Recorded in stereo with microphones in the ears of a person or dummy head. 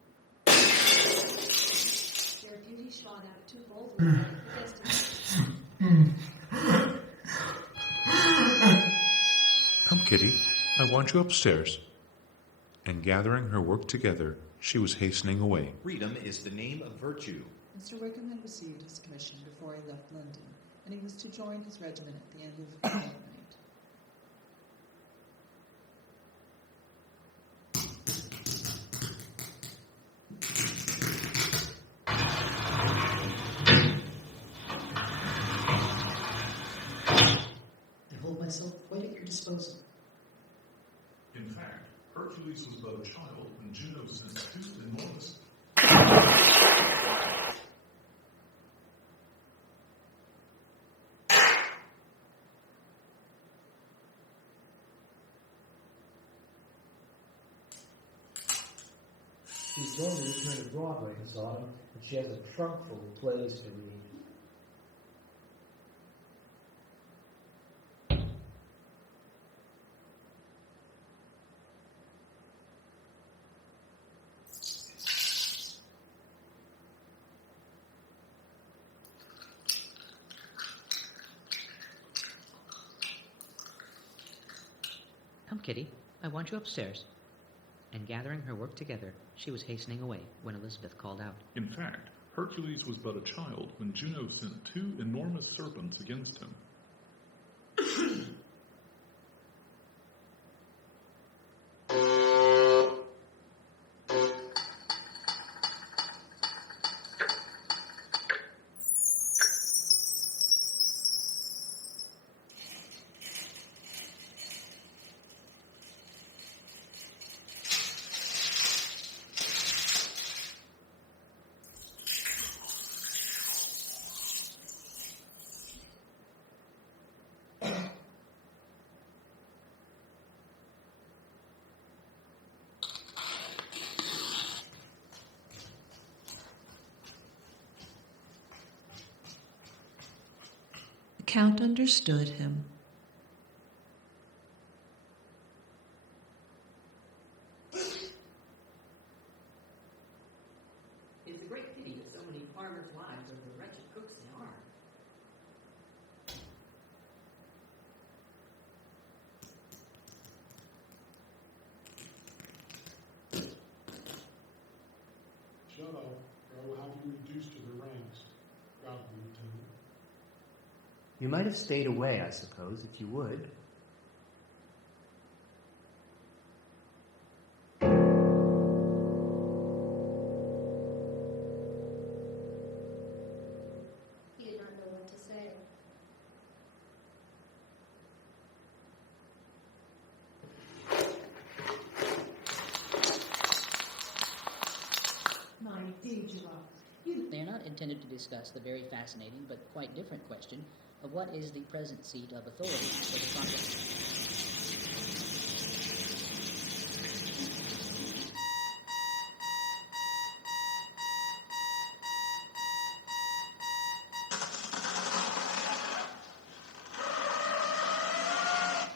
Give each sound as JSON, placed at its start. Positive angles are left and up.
{"t": 0.5, "sound": "breaking glass", "side_deg": 30, "distance_m": 1.9}
{"t": 2.4, "sound": "a woman speaking", "side_deg": -20, "distance_m": 3.0}
{"t": 4.0, "sound": "crying", "side_deg": -50, "distance_m": 1.3}
{"t": 7.7, "sound": "a violin", "side_deg": 30, "distance_m": 4.5}
{"t": 9.9, "sound": "a man speaking", "side_deg": 80, "distance_m": 0.6}
{"t": 15.8, "sound": "a man speaking", "side_deg": 45, "distance_m": 1.0}
{"t": 17.7, "sound": "a woman speaking", "side_deg": -20, "distance_m": 1.5}
{"t": 22.8, "sound": "a cough", "side_deg": -15, "distance_m": 0.6}
{"t": 27.7, "sound": "tearing paper", "side_deg": 65, "distance_m": 3.5}
{"t": 32.1, "sound": "a sliding door", "side_deg": -5, "distance_m": 2.5}
{"t": 38.1, "sound": "a man speaking", "side_deg": 65, "distance_m": 3.0}
{"t": 41.3, "sound": "a man speaking", "side_deg": 75, "distance_m": 6.0}
{"t": 44.3, "sound": "a crack", "side_deg": 55, "distance_m": 4.5}
{"t": 45.8, "sound": "a splash", "side_deg": -10, "distance_m": 0.7}
{"t": 51.3, "sound": "a clap", "side_deg": 40, "distance_m": 6.0}
{"t": 57.7, "sound": "a camera shutter", "side_deg": 75, "distance_m": 3.5}
{"t": 59.8, "sound": "a man speaking", "side_deg": -20, "distance_m": 4.0}
{"t": 64.1, "sound": "a whoosh", "side_deg": 70, "distance_m": 5.5}
{"t": 68.1, "sound": "a shout", "side_deg": -35, "distance_m": 0.8}
{"t": 74.5, "sound": "a splash", "side_deg": 20, "distance_m": 6.0}
{"t": 79.0, "sound": "chewing", "side_deg": 55, "distance_m": 2.0}
{"t": 85.5, "sound": "a man speaking", "side_deg": -5, "distance_m": 0.5}
{"t": 91.5, "sound": "a man speaking", "side_deg": 5, "distance_m": 1.0}
{"t": 97.8, "sound": "a cough", "side_deg": 65, "distance_m": 1.8}
{"t": 101.9, "sound": "a buzzer", "side_deg": 75, "distance_m": 1.9}
{"t": 104.4, "sound": "a rattle", "side_deg": 20, "distance_m": 0.6}
{"t": 107.2, "sound": "ticking", "side_deg": 5, "distance_m": 0.6}
{"t": 108.8, "sound": "a chime", "side_deg": 50, "distance_m": 0.8}
{"t": 112.5, "sound": "a rattle", "side_deg": -15, "distance_m": 3.0}
{"t": 117.6, "sound": "crumpling", "side_deg": 45, "distance_m": 6.0}
{"t": 121.6, "sound": "chewing", "side_deg": 45, "distance_m": 7.5}
{"t": 127.6, "sound": "a cough", "side_deg": 35, "distance_m": 3.5}
{"t": 132.8, "sound": "tearing paper", "side_deg": 20, "distance_m": 0.6}
{"t": 134.7, "sound": "running footsteps", "side_deg": 50, "distance_m": 3.0}
{"t": 141.2, "sound": "a woman speaking", "side_deg": -70, "distance_m": 0.6}
{"t": 147.7, "sound": "a sneeze", "side_deg": 55, "distance_m": 3.0}
{"t": 151.2, "sound": "a man speaking", "side_deg": -10, "distance_m": 3.5}
{"t": 156.3, "sound": "a cupboard door", "side_deg": 10, "distance_m": 4.0}
{"t": 159.4, "sound": "tearing paper", "side_deg": 35, "distance_m": 1.0}
{"t": 165.7, "sound": "a man speaking", "side_deg": 0, "distance_m": 3.0}
{"t": 171.2, "sound": "a man speaking", "side_deg": 15, "distance_m": 0.9}
{"t": 177.8, "sound": "a piano", "side_deg": 0, "distance_m": 2.5}
{"t": 184.4, "sound": "a woman speaking", "side_deg": 80, "distance_m": 2.5}
{"t": 190.4, "sound": "a drawer", "side_deg": 50, "distance_m": 1.1}
{"t": 192.5, "sound": "frying", "side_deg": 0, "distance_m": 0.7}
{"t": 195.6, "sound": "a woman speaking", "side_deg": 40, "distance_m": 1.7}
{"t": 197.3, "sound": "a man speaking", "side_deg": -25, "distance_m": 0.8}
{"t": 202.6, "sound": "boiling", "side_deg": 40, "distance_m": 5.0}
{"t": 208.3, "sound": "an alarm clock", "side_deg": 40, "distance_m": 4.0}
{"t": 214.3, "sound": "sawing", "side_deg": 80, "distance_m": 1.1}